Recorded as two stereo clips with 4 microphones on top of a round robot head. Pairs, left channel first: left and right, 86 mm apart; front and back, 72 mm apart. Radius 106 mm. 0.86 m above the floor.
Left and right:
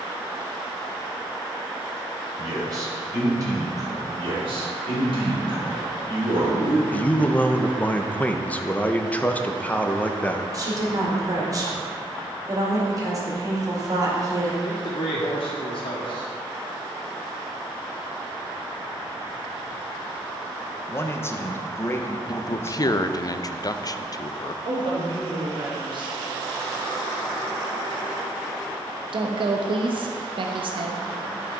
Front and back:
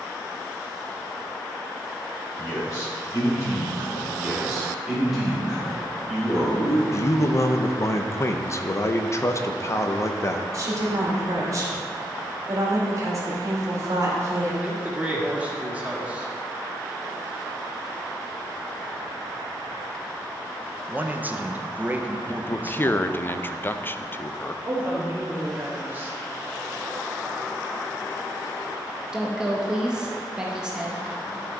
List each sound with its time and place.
2.4 s a man speaking: 45° right, 3.5 m
4.2 s a man speaking: 95° right, 3.5 m
6.9 s a man speaking: 25° left, 0.7 m
10.5 s a woman speaking: 135° right, 2 m
14.6 s a man speaking: 110° left, 2.0 m
20.9 s a man speaking: 130° left, 0.9 m
22.3 s a man speaking: 55° left, 0.6 m
24.6 s a woman speaking: 115° right, 2 m
29.1 s a woman speaking: 100° right, 0.8 m